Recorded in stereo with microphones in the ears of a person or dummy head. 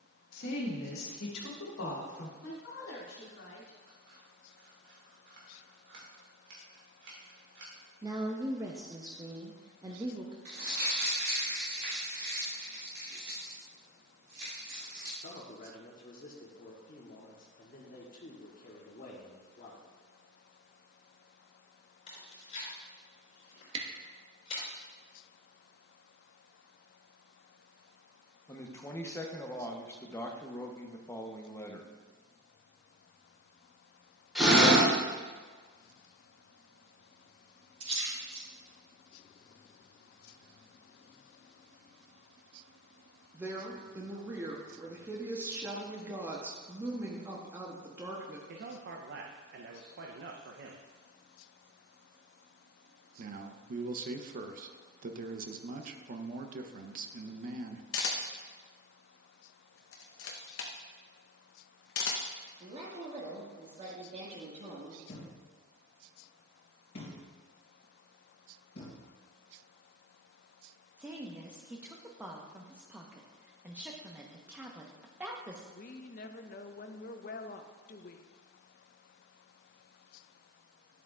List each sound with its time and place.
0.3 s a woman speaking: 60° left (ahead or behind), 1.8 m; by 2.3 s 75° left (ahead or behind), 2.5 m
2.4 s a woman speaking: 80° left, 2.5 m
3.9 s scissors: 55° right (ahead or behind), 1.8 m
8.0 s a woman speaking: 15° right (ahead or behind), 0.6 m
10.4 s crumpling: 50° right (ahead or behind), 2.5 m
15.2 s a man speaking: 45° left (ahead or behind), 1.2 m
22.1 s chewing: 50° left (ahead or behind), 3.5 m
23.7 s a camera shutter: 40° right (ahead or behind), 1.3 m
28.5 s a man speaking: 20° left (ahead or behind), 0.8 m
34.4 s a drill: centre (ahead or behind), 3 m
37.8 s a splash: 50° right (ahead or behind), 3 m
43.3 s a woman speaking: 15° right (ahead or behind), 0.7 m
48.5 s a man speaking: 50° right (ahead or behind), 0.6 m
53.2 s a man speaking: 55° right (ahead or behind), 0.6 m
57.9 s a camera shutter: 75° left (ahead or behind), 0.9 m
62.6 s a woman speaking: 50° right (ahead or behind), 1.7 m
65.1 s a thud: 45° left (ahead or behind), 3 m
71.0 s a woman speaking: 5° right (ahead or behind), 0.9 m
75.7 s a woman speaking: 45° left (ahead or behind), 0.5 m